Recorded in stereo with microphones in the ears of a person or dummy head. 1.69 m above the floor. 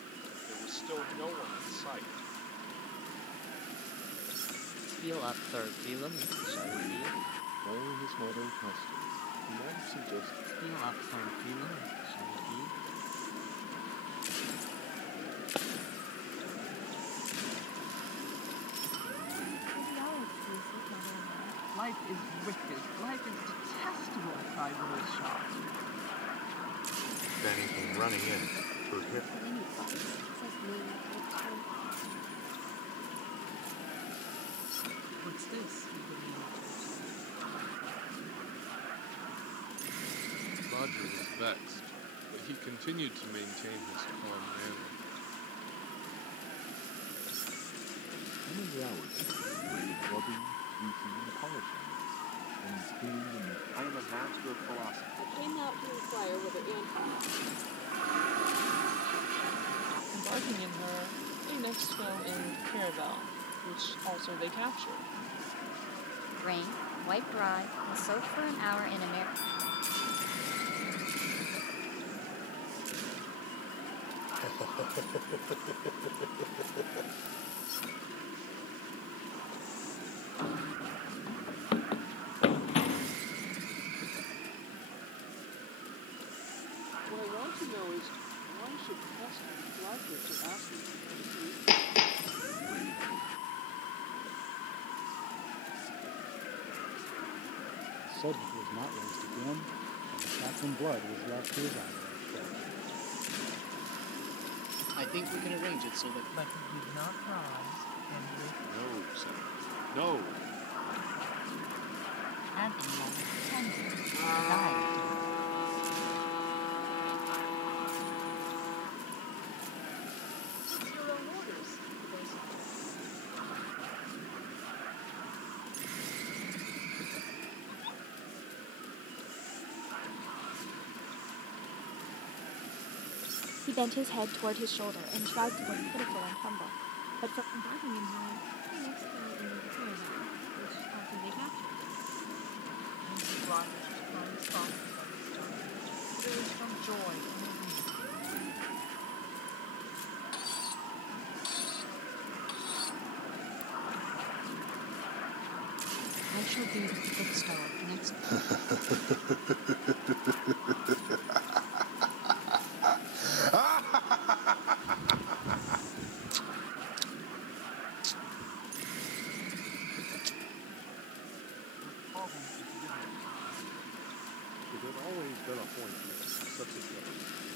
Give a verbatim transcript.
There was still no one in sight. Still after kilometers, I believe. Following his modern customs, he might have suggested... Still after kilometers, I believe. Life is wicked. Life is detestable, cried Little Shot. Danny came running in to hit him. What's this? Roger was vexed, but he continued to maintain his calm manner. How many hours were you rubbing, tweaking, and polishing this, and spinning and... I am a master of philosophy. I came out to inquire whether Anton... Embarking in her, they next fell in Caravel, which also they captured. Rain, wipe dry, and soak for an hour in America. What I want to know is, why should Preston like it to ask me for the truth? The subject was not raised again, and the Saxon blood was left to his honor. I think we can arrange it so that... But he did not rise, and with... No, Senator. No! Anthony was pretending. Died. It's your own orders, He bent his head toward his shoulder and tried to look pitiful and humble, but from embarking in her, he next fell in the caravan, which after they captured. Missus Rogers was crying softly by this time, but it was from joy and relief. I shall be at the bookstore next week. It had always been a point of such a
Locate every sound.
0.5 s a man speaking: 5° right (ahead or behind)
4.9 s a man speaking: 5° right (ahead or behind)
7.6 s a man speaking: 55° right (ahead or behind)
10.5 s a man speaking: 35° left (ahead or behind)
15.6 s a pop: centre (ahead or behind)
19.8 s a woman speaking: 55° left (ahead or behind)
21.8 s a woman speaking: 5° left (ahead or behind)
27.4 s a man speaking: 35° left (ahead or behind)
29.3 s a woman speaking: 25° left (ahead or behind)
35.2 s a woman speaking: 80° right
40.7 s a man speaking: 70° right (ahead or behind)
48.5 s a man speaking: 25° left (ahead or behind)
53.8 s a man speaking: 15° right (ahead or behind)
55.2 s a woman speaking: 30° left (ahead or behind)
57.0 s a toilet flushing: 55° right (ahead or behind)
60.1 s a woman speaking: 35° right (ahead or behind)
66.4 s a woman speaking: 75° left (ahead or behind)
69.3 s a bell: 75° left (ahead or behind)
74.4 s laughter: 45° left (ahead or behind)
77.2 s a ringtone: 40° right (ahead or behind)
80.4 s running footsteps: 25° left (ahead or behind); by 83.2 s 45° left (ahead or behind)
87.1 s a man speaking: 25° right (ahead or behind)
91.7 s hammering: 50° left (ahead or behind)
98.0 s a man speaking: 35° right (ahead or behind)
105.0 s a man speaking: 60° right (ahead or behind)
106.3 s a woman speaking: 65° left (ahead or behind)
108.6 s a man speaking: 40° right (ahead or behind)
112.6 s a woman speaking: 45° left (ahead or behind)
114.1 s a trumpet: 30° left (ahead or behind)
120.7 s a woman speaking: 65° left (ahead or behind)
127.7 s a giggle: 65° left (ahead or behind)
133.7 s a woman speaking: 25° right (ahead or behind)
137.5 s a woman speaking: 45° right (ahead or behind)
143.1 s a woman speaking: 70° left (ahead or behind)
148.4 s a ringtone: 25° right (ahead or behind)
150.3 s cutlery clinking: 30° left (ahead or behind)
153.6 s a ringtone: 30° left (ahead or behind)
156.3 s a woman speaking: 60° right (ahead or behind)
158.2 s laughter: 60° right (ahead or behind)
164.8 s chewing: 65° right (ahead or behind)
171.8 s a man speaking: 10° right (ahead or behind)
174.7 s a man speaking: 25° right (ahead or behind)